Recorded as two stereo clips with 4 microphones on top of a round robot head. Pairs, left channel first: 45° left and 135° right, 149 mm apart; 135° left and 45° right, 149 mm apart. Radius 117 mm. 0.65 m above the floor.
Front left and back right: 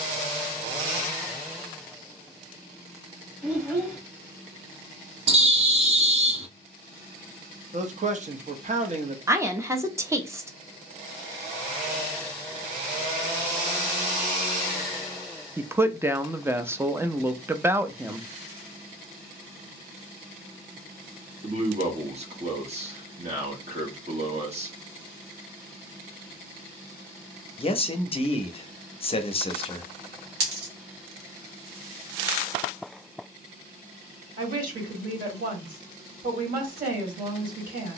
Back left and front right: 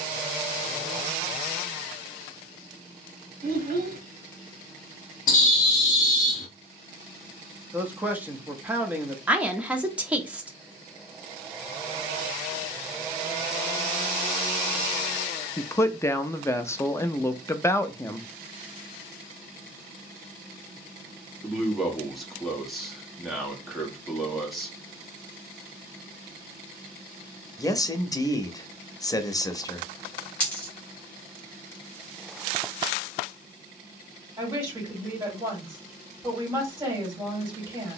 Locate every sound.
3.4 s a child speaking: 55° right, 1.7 m
5.3 s a bird: 175° left, 0.6 m
7.7 s a man speaking: 125° right, 0.8 m
9.3 s a woman speaking: 115° right, 0.8 m
15.6 s a woman speaking: 175° left, 0.5 m
21.4 s a man speaking: 135° right, 1.3 m
27.6 s a man speaking: 75° left, 0.7 m
30.4 s a dropped coin: 145° right, 1.5 m
34.4 s a woman speaking: 115° right, 2.5 m